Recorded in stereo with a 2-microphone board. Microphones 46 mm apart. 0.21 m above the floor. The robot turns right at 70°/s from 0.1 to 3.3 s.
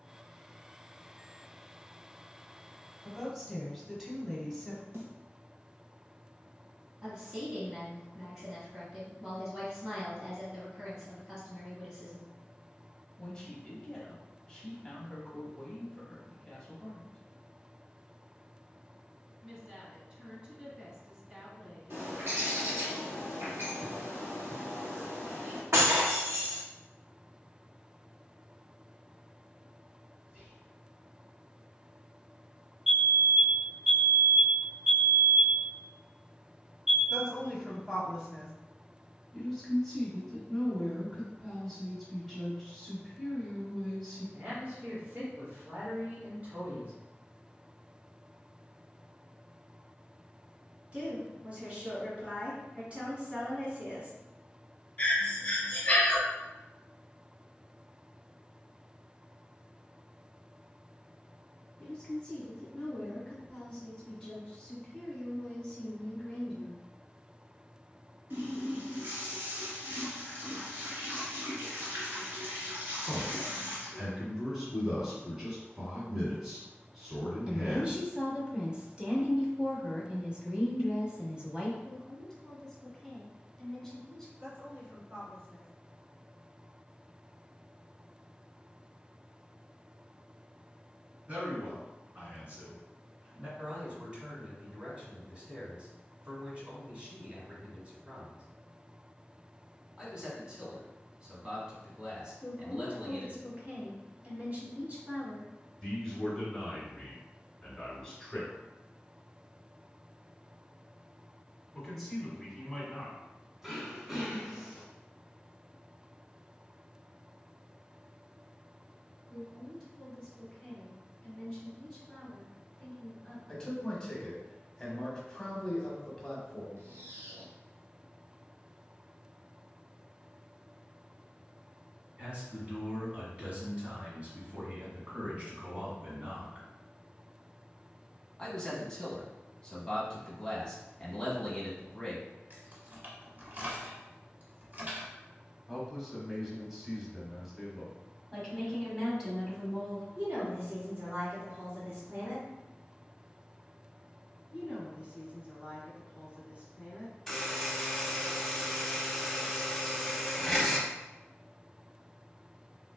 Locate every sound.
3.0 s a woman speaking: 10° left (ahead or behind), 1.1 m; by 4.8 s centre (ahead or behind), 1.1 m
4.9 s a snare drum: 70° right (ahead or behind), 1.5 m
7.0 s a woman speaking: 20° right (ahead or behind), 1.3 m
13.2 s a man speaking: 20° left (ahead or behind), 1.1 m
19.4 s a woman speaking: 20° right (ahead or behind), 1.2 m
21.9 s a bird: 70° right (ahead or behind), 1.9 m
25.7 s breaking glass: 80° right, 0.8 m
30.3 s whispering: 25° right (ahead or behind), 1.5 m
32.9 s a fire alarm: 20° right (ahead or behind), 1.9 m
37.1 s a woman speaking: 10° right (ahead or behind), 1.1 m
39.3 s a woman speaking: 5° left (ahead or behind), 1.4 m
44.3 s a man speaking: 35° right (ahead or behind), 1.6 m
50.9 s a woman speaking: 30° right (ahead or behind), 1.6 m
55.0 s breathing: 30° left (ahead or behind), 0.9 m
61.8 s a woman speaking: 15° left (ahead or behind), 1.6 m
68.3 s a running tap: 60° right (ahead or behind), 1.7 m
73.0 s a man speaking: 10° right (ahead or behind), 1.7 m
77.5 s a woman speaking: 25° right (ahead or behind), 1.0 m
81.8 s a woman speaking: 10° left (ahead or behind), 1.3 m
84.4 s a woman speaking: 50° right (ahead or behind), 1.9 m
91.3 s a man speaking: 35° right (ahead or behind), 2.0 m
93.6 s a man speaking: 25° right (ahead or behind), 1.2 m
100.0 s a man speaking: 20° right (ahead or behind), 1.4 m
102.4 s a woman speaking: 35° right (ahead or behind), 1.1 m
105.8 s a man speaking: 5° left (ahead or behind), 1.7 m
111.7 s a man speaking: centre (ahead or behind), 1.3 m
113.6 s throat clearing: 10° right (ahead or behind), 1.1 m
119.3 s a woman speaking: centre (ahead or behind), 1.7 m
123.5 s a man speaking: 15° left (ahead or behind), 0.9 m
126.8 s a squeak: 85° right, 1.5 m
132.2 s a man speaking: 30° right (ahead or behind), 1.4 m
138.4 s a man speaking: 15° left (ahead or behind), 1.0 m
142.5 s keys jangling: 40° right (ahead or behind), 1.1 m
145.7 s a man speaking: 5° right (ahead or behind), 1.0 m
148.3 s a woman speaking: 5° right (ahead or behind), 1.6 m
150.2 s a woman speaking: 40° right (ahead or behind), 1.5 m
154.5 s a woman speaking: 30° right (ahead or behind), 1.5 m
157.3 s a buzzer: 5° left (ahead or behind), 1.0 m